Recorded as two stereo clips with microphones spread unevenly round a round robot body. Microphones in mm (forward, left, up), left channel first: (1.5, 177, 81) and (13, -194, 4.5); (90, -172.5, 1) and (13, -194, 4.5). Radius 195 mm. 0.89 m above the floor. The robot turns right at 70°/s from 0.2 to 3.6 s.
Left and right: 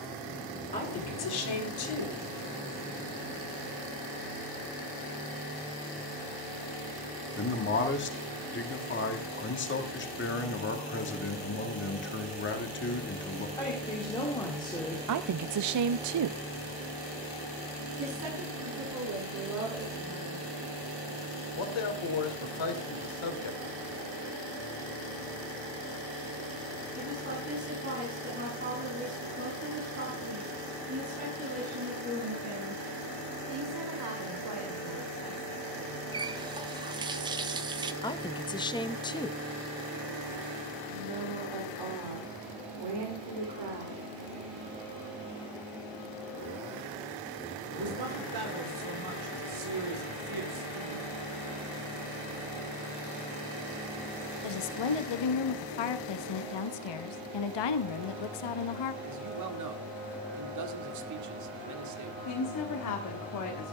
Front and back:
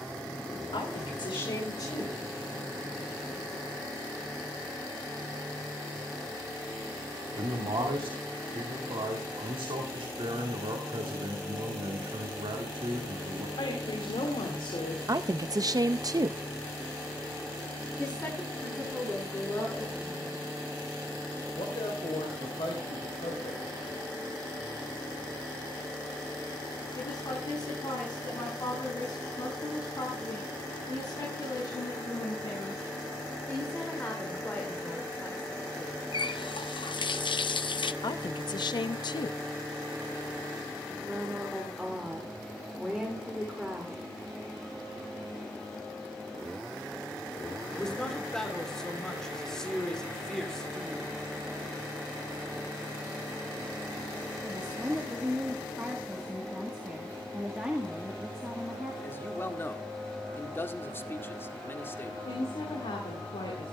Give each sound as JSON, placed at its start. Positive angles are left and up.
{"t": 0.7, "sound": "a woman speaking", "azimuth_deg": 15, "distance_m": 3.5}
{"t": 7.4, "sound": "a man speaking", "azimuth_deg": 155, "distance_m": 1.9}
{"t": 13.6, "sound": "a woman speaking", "azimuth_deg": 10, "distance_m": 2.0}
{"t": 15.1, "sound": "a woman speaking", "azimuth_deg": -120, "distance_m": 0.6}
{"t": 18.0, "sound": "a woman speaking", "azimuth_deg": -40, "distance_m": 10.0}
{"t": 21.6, "sound": "a man speaking", "azimuth_deg": 70, "distance_m": 3.0}
{"t": 26.9, "sound": "a woman speaking", "azimuth_deg": -30, "distance_m": 7.0}
{"t": 33.5, "sound": "a woman speaking", "azimuth_deg": -55, "distance_m": 4.0}
{"t": 36.1, "sound": "a running tap", "azimuth_deg": -10, "distance_m": 0.7}
{"t": 38.0, "sound": "a woman speaking", "azimuth_deg": 10, "distance_m": 0.8}
{"t": 40.9, "sound": "a woman speaking", "azimuth_deg": -80, "distance_m": 3.0}
{"t": 47.7, "sound": "a man speaking", "azimuth_deg": -65, "distance_m": 3.5}
{"t": 54.4, "sound": "a woman speaking", "azimuth_deg": 115, "distance_m": 1.3}
{"t": 59.0, "sound": "a man speaking", "azimuth_deg": -45, "distance_m": 2.0}
{"t": 62.2, "sound": "a woman speaking", "azimuth_deg": 45, "distance_m": 1.8}